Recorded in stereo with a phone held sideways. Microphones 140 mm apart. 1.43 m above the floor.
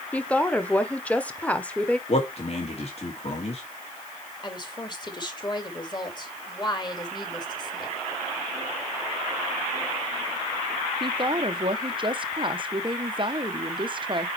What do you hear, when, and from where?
0.1 s a woman speaking: 10° left (ahead or behind), 1.1 m
2.1 s a man speaking: 50° left (ahead or behind), 2.5 m
4.4 s a woman speaking: 35° left (ahead or behind), 2.5 m
11.0 s a woman speaking: 35° right (ahead or behind), 0.9 m